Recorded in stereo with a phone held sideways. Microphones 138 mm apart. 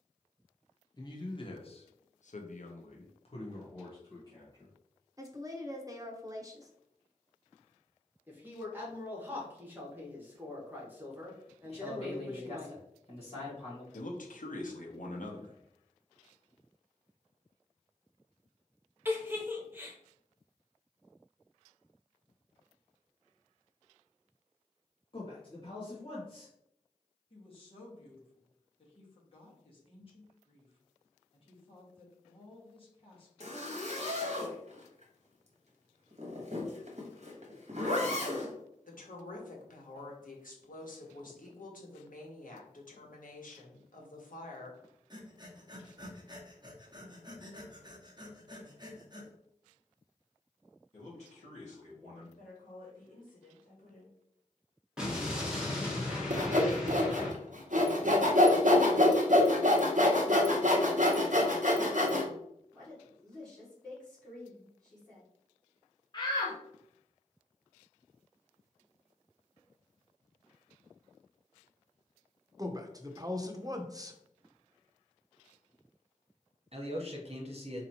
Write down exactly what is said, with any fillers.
"Can you do this?" said the young lady, putting her horse to a canter. As belated as they are fallacious. "If he were Admiral Hawke, he shall pay his score," cried Silver, and shall obey Lady Augusta, and decide upon the... They looked curiously at one another. Go back to the palace at once. He was so beautiful that he forgot his ancient grief, and he thought that all his past... The terrific power of the explosive was equal to the maniac determination of the fire. They looked curiously at one another. Better call it the incident I put in. What a delicious big scream, she said. Ah! Go back to the palace at once. Alyosha came to see a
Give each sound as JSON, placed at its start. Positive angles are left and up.
{"t": 1.0, "sound": "a man speaking", "side_deg": 30, "distance_m": 1.0}
{"t": 5.2, "sound": "a woman speaking", "side_deg": -25, "distance_m": 0.6}
{"t": 8.3, "sound": "a man speaking", "side_deg": -15, "distance_m": 1.3}
{"t": 11.7, "sound": "a man speaking", "side_deg": 45, "distance_m": 1.8}
{"t": 13.9, "sound": "a man speaking", "side_deg": 70, "distance_m": 0.8}
{"t": 19.1, "sound": "a giggle", "side_deg": -15, "distance_m": 0.7}
{"t": 25.1, "sound": "a man speaking", "side_deg": 40, "distance_m": 0.9}
{"t": 27.3, "sound": "a woman speaking", "side_deg": 40, "distance_m": 1.5}
{"t": 33.4, "sound": "a zipper", "side_deg": -55, "distance_m": 1.1}
{"t": 38.9, "sound": "a woman speaking", "side_deg": 75, "distance_m": 1.1}
{"t": 45.1, "sound": "breathing", "side_deg": -30, "distance_m": 0.7}
{"t": 50.9, "sound": "a man speaking", "side_deg": 60, "distance_m": 2.0}
{"t": 52.4, "sound": "a woman speaking", "side_deg": 75, "distance_m": 1.2}
{"t": 55.0, "sound": "an explosion", "side_deg": -5, "distance_m": 1.1}
{"t": 56.3, "sound": "sawing", "side_deg": -65, "distance_m": 0.8}
{"t": 62.7, "sound": "a woman speaking", "side_deg": 5, "distance_m": 1.8}
{"t": 66.1, "sound": "a shout", "side_deg": 35, "distance_m": 0.5}
{"t": 72.6, "sound": "a man speaking", "side_deg": -25, "distance_m": 0.5}
{"t": 76.7, "sound": "a man speaking", "side_deg": -50, "distance_m": 1.0}